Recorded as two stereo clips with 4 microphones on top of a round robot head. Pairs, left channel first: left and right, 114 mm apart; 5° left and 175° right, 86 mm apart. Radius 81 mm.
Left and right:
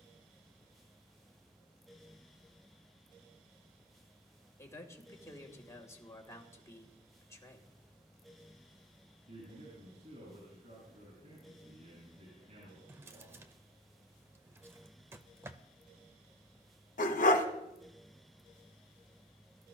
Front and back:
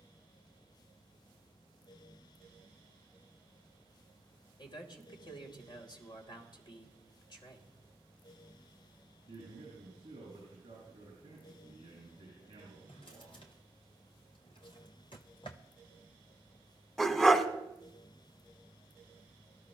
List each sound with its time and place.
4.6 s a man speaking: 25° left, 2.5 m
9.3 s a man speaking: 125° right, 7 m
12.9 s a drawer: 30° right, 0.5 m
17.0 s a dog barking: 90° left, 1.2 m